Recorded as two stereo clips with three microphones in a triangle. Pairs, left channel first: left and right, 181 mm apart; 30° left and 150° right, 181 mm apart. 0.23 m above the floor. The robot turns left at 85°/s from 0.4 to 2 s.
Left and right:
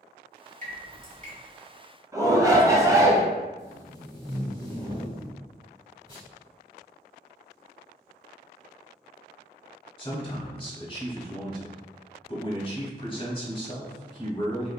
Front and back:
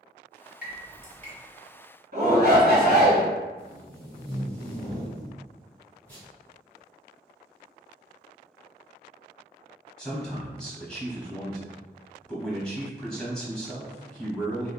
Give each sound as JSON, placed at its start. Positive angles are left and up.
{"t": 0.6, "sound": "dripping", "azimuth_deg": -70, "distance_m": 1.7}
{"t": 2.1, "sound": "a shout", "azimuth_deg": -160, "distance_m": 1.8}
{"t": 3.6, "sound": "tape being pulled", "azimuth_deg": -50, "distance_m": 1.6}
{"t": 10.0, "sound": "a man speaking", "azimuth_deg": 110, "distance_m": 1.1}